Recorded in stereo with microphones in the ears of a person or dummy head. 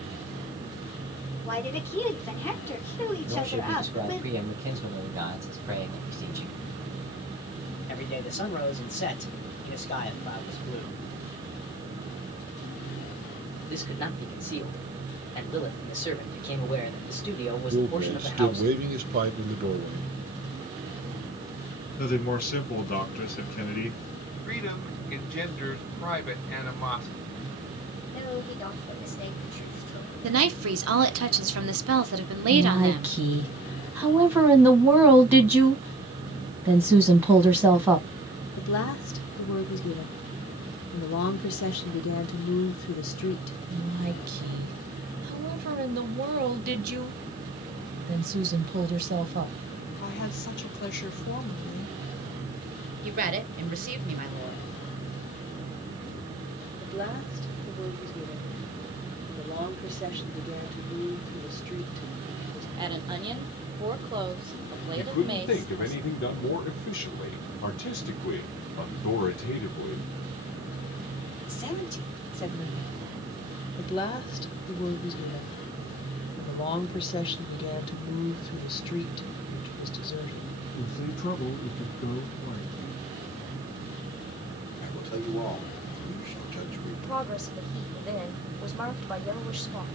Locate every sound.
1.4 s a woman speaking: 15° left (ahead or behind), 1.9 m
3.3 s a man speaking: 15° right (ahead or behind), 1.4 m
7.9 s a man speaking: 35° left (ahead or behind), 1.6 m
13.7 s a man speaking: 20° left (ahead or behind), 2.5 m
17.7 s a man speaking: 45° right (ahead or behind), 0.8 m
22.0 s a man speaking: 45° left (ahead or behind), 1.6 m
24.4 s a man speaking: 5° left (ahead or behind), 3 m
28.1 s a woman speaking: 25° left (ahead or behind), 1.9 m
30.2 s a woman speaking: 75° right (ahead or behind), 0.8 m
32.5 s a woman speaking: 10° right (ahead or behind), 1.6 m
38.5 s a woman speaking: 90° left, 0.6 m
43.7 s a woman speaking: 55° right (ahead or behind), 1.0 m
50.0 s a woman speaking: 55° left (ahead or behind), 1.0 m
53.0 s a woman speaking: 45° right (ahead or behind), 1.0 m
56.8 s a woman speaking: 5° left (ahead or behind), 3.5 m
62.8 s a woman speaking: 25° right (ahead or behind), 0.8 m
65.0 s a man speaking: 60° left (ahead or behind), 0.8 m
71.5 s a woman speaking: 15° left (ahead or behind), 3 m
73.8 s a woman speaking: 25° left (ahead or behind), 1.0 m
80.7 s a man speaking: 50° left (ahead or behind), 1.4 m
84.8 s a man speaking: 20° left (ahead or behind), 3 m
87.0 s a woman speaking: centre (ahead or behind), 1.5 m